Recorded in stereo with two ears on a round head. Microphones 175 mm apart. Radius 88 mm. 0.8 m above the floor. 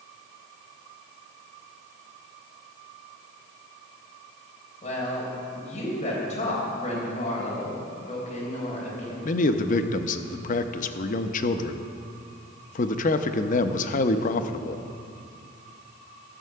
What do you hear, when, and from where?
4.8 s a woman speaking: 35° left (ahead or behind), 3.5 m
9.2 s a man speaking: 40° left (ahead or behind), 0.6 m